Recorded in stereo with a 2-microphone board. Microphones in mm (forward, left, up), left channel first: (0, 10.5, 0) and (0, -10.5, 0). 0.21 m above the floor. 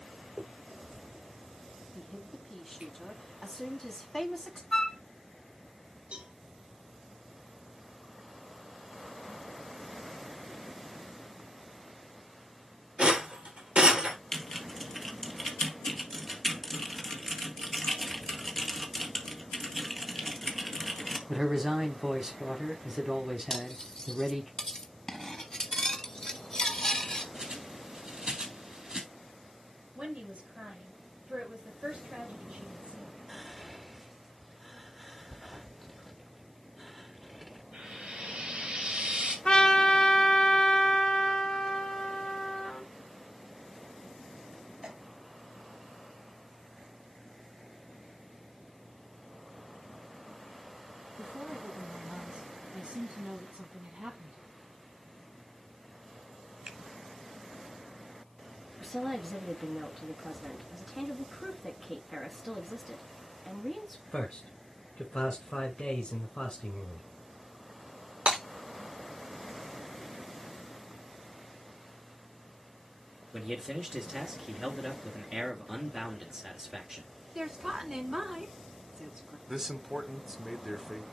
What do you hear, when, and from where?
0.4 s a finger snap: 50° right (ahead or behind), 4.5 m
1.9 s a woman speaking: 20° left (ahead or behind), 2 m
4.7 s a flute: 25° left (ahead or behind), 0.7 m
6.1 s a cowbell: 55° right (ahead or behind), 4.5 m
13.0 s a rattle: 55° right (ahead or behind), 3 m
14.3 s typing on a keyboard: 20° left (ahead or behind), 1.7 m
21.3 s a man speaking: 25° right (ahead or behind), 1.5 m
23.5 s cutlery clinking: 40° left (ahead or behind), 1.1 m
27.4 s a bird: 40° right (ahead or behind), 4 m
29.9 s a woman speaking: 65° right (ahead or behind), 6 m
33.3 s whispering: 20° right (ahead or behind), 1.0 m
37.7 s frying: 65° right (ahead or behind), 4.5 m
39.5 s a trumpet: 50° left (ahead or behind), 1.6 m
44.8 s dripping: 45° right (ahead or behind), 4.5 m
51.2 s a woman speaking: 70° right (ahead or behind), 5.5 m
56.7 s a finger snap: 30° right (ahead or behind), 1.6 m
58.8 s a woman speaking: 5° left (ahead or behind), 2 m
64.1 s a man speaking: 60° left (ahead or behind), 2 m
68.3 s breaking glass: 50° right (ahead or behind), 5.5 m
73.3 s a man speaking: 25° right (ahead or behind), 3 m
77.3 s a woman speaking: 30° right (ahead or behind), 1.8 m
79.5 s a man speaking: 20° right (ahead or behind), 1.1 m